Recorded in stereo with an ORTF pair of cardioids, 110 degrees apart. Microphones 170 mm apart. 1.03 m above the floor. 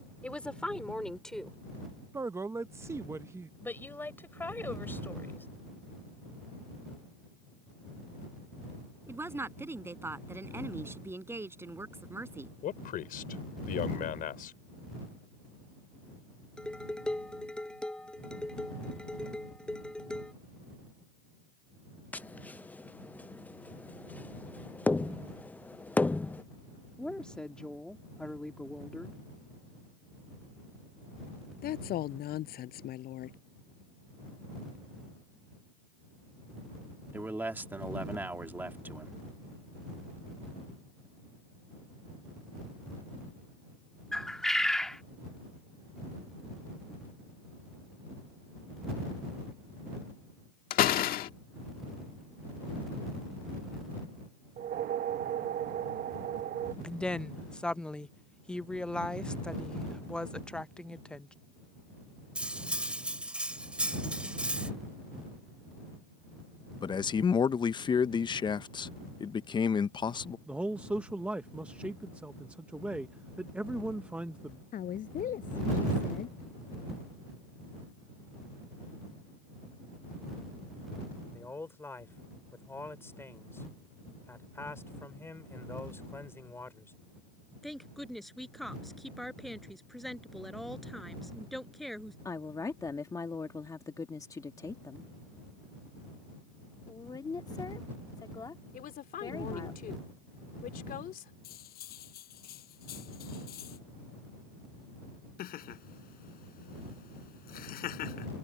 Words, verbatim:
It was a fine morning, too. Margot, let's see what he... But you like to cry over stories. It was not fitting, they thought, that an enemy should be engaged in works of mercy. What priest? The young man asked. Where, said Joel, utterly bewildered. That's all nonsense, my lord. There were less than eleven hours left to him. Then, suddenly, he realized that he was attracting attention. But as he mortally feared these shafts, it became impossible. The whole social life must shape itself in such a way that everyone finds the... How is this? He said. The old life, with all its stains, had passed from him in those cleansing waters. Thank goodness we cops keep our pantries presentable at all times and don't care who's... I will write them if my lord will have the goodness to dictate them. Wouldn't it, sir? said Gluck. It was a fine Very morning, mild. too. Which goes?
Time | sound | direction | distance
0.2 | a woman speaking | 10° left | ?
2.1 | a man speaking | 15° right | ?
3.6 | a woman speaking | 10° left | ?
9.1 | a woman speaking | 15° right | ?
12.6 | a man speaking | 60° left | ?
16.6 | dishes clattering | 5° left | ?
22.1 | tapping | 10° left | ?
27.0 | a woman speaking | 5° left | ?
31.6 | a woman speaking | 70° left | ?
37.1 | a man speaking | 10° right | ?
44.1 | a bird | 5° left | ?
50.7 | a door slam | 65° left | ?
54.6 | a whoosh | 60° right | ?
56.8 | a woman speaking | 5° left | ?
62.4 | cutlery clinking | 5° right | ?
66.8 | a man speaking | 30° left | ?
70.5 | a man speaking | 10° right | ?
74.7 | a woman speaking | 55° left | ?
81.3 | a man speaking | 15° left | ?
87.6 | a woman speaking | straight ahead | ?
92.2 | a woman speaking | 20° left | ?
96.9 | a woman speaking | 25° left | ?
98.7 | a woman speaking | 60° left | ?
101.4 | cutlery clinking | 70° left | ?
105.4 | laughter | 65° left | ?